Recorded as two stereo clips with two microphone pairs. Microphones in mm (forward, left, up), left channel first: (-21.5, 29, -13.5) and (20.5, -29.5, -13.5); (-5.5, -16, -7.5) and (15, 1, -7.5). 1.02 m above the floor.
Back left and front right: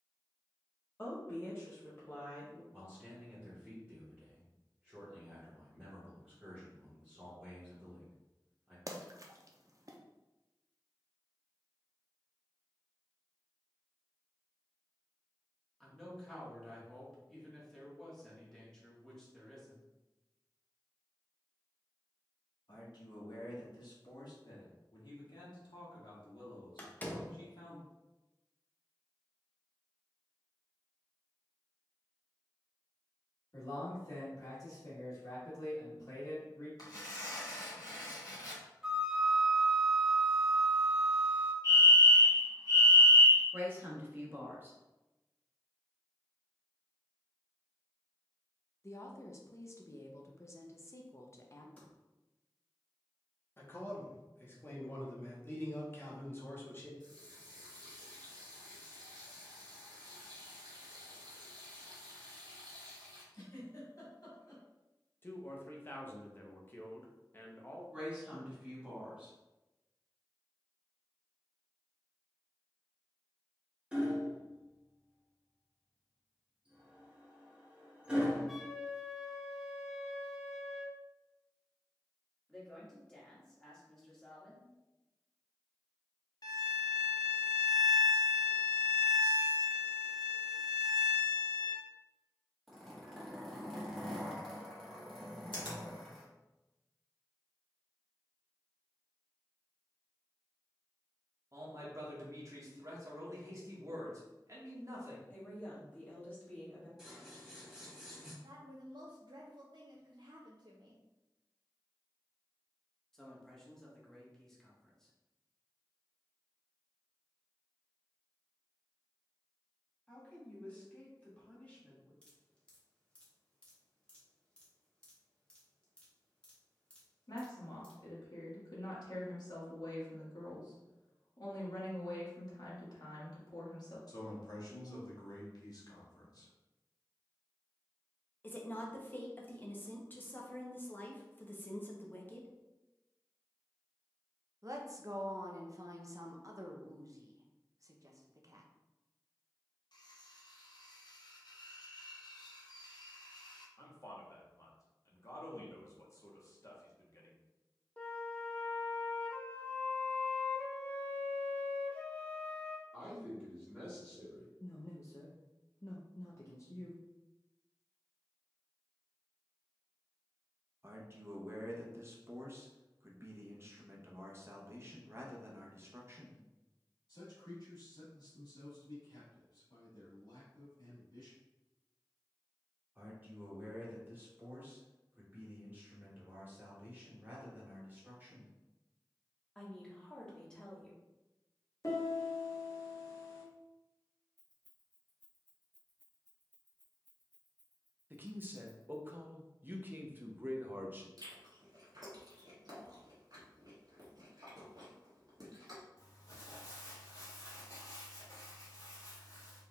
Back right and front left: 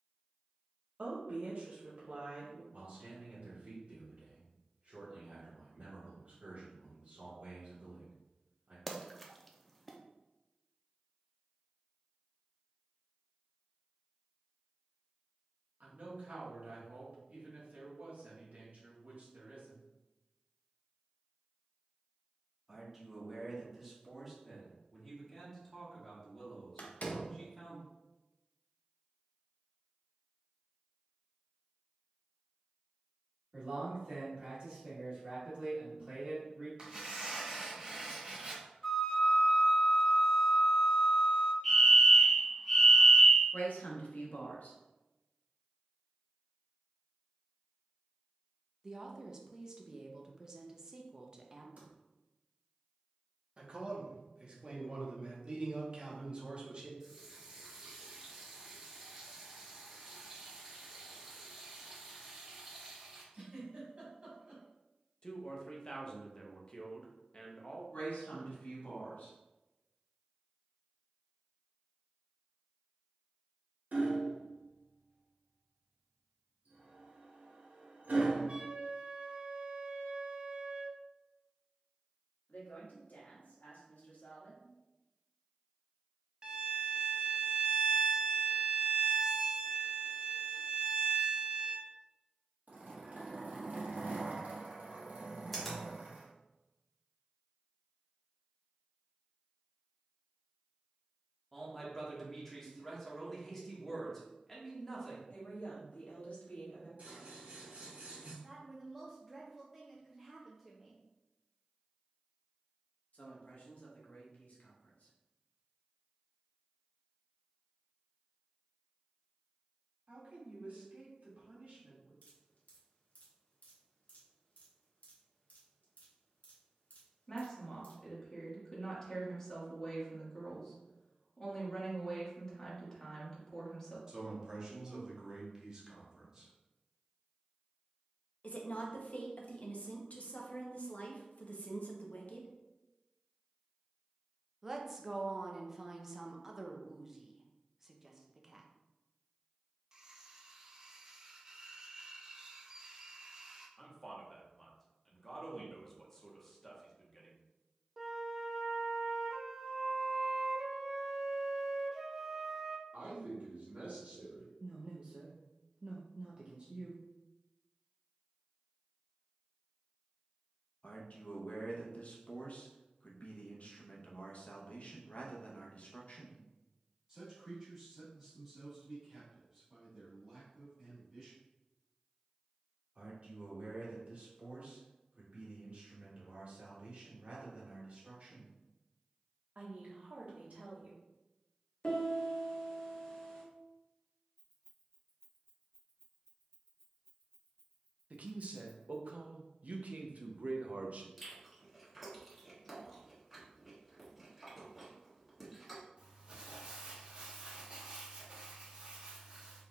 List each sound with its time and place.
1.0 s a woman speaking: 65° left, 0.7 m
2.7 s a man speaking: 25° left, 1.4 m
8.9 s a splash: 55° right, 0.6 m
15.8 s a man speaking: 40° left, 1.5 m
22.7 s a man speaking: 120° left, 1.5 m
24.4 s a man speaking: 140° left, 2.0 m
26.8 s a door slam: 165° right, 0.7 m
33.5 s a man speaking: 85° left, 1.4 m
36.8 s tearing paper: 95° left, 1.7 m
38.8 s a flute: 125° right, 0.6 m
41.6 s a fire alarm: 60° right, 1.7 m
43.5 s a woman speaking: 120° right, 1.1 m
48.8 s a woman speaking: 100° left, 0.7 m
51.8 s typing on a keyboard: 55° left, 1.5 m
53.6 s a man speaking: 75° left, 1.0 m
57.0 s a running tap: 30° right, 1.4 m
63.3 s a giggle: 85° left, 1.7 m
65.2 s a man speaking: 175° left, 0.8 m
67.9 s a woman speaking: 135° right, 1.8 m
73.9 s hammering: 20° left, 1.1 m
78.5 s a flute: 30° left, 0.7 m
82.5 s a woman speaking: 150° right, 1.7 m
86.4 s a violin: 95° left, 0.6 m
92.7 s a zipper: 35° left, 1.8 m
95.5 s a finger snap: 135° left, 1.5 m
101.5 s a man speaking: 70° right, 1.1 m
105.3 s a woman speaking: 170° right, 1.8 m
107.0 s scissors: 30° left, 1.7 m
108.4 s a woman speaking: 40° right, 0.6 m
113.1 s a man speaking: 150° right, 1.3 m
120.1 s a woman speaking: 55° left, 2.0 m
122.2 s dripping: 160° right, 1.3 m
127.3 s a woman speaking: 150° left, 1.6 m
134.1 s a man speaking: 105° left, 1.4 m
138.4 s a woman speaking: 170° right, 0.8 m
144.6 s a woman speaking: 35° right, 0.6 m
149.9 s cutlery clinking: 105° left, 0.6 m
153.8 s a man speaking: 150° left, 1.0 m
158.0 s a flute: 90° left, 0.6 m
162.9 s a man speaking: 20° left, 1.7 m
164.6 s a man speaking: 85° left, 0.6 m
170.8 s a man speaking: 110° right, 0.9 m
177.1 s a man speaking: 110° left, 1.8 m
182.9 s a man speaking: 5° left, 1.8 m
189.6 s a woman speaking: 45° left, 1.3 m
191.8 s a piano: 170° left, 1.3 m
194.4 s keys jangling: 160° left, 1.5 m
198.1 s a man speaking: 10° left, 0.7 m
201.2 s chewing: 45° right, 1.7 m
206.0 s crumpling: 85° left, 1.3 m